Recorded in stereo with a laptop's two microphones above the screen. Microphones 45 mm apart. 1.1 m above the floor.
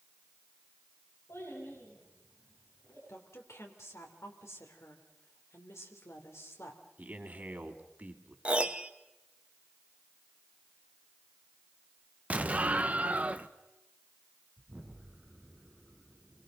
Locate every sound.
1.3 s a child speaking: 70° left (ahead or behind), 5.5 m; by 3.0 s 60° left (ahead or behind), 8 m
3.1 s a woman speaking: 75° left (ahead or behind), 3 m
7.0 s a man speaking: 35° right (ahead or behind), 3.5 m
8.4 s a piano: 25° right (ahead or behind), 0.8 m
12.3 s an explosion: 30° right (ahead or behind), 1.1 m
14.6 s an explosion: 10° right (ahead or behind), 5 m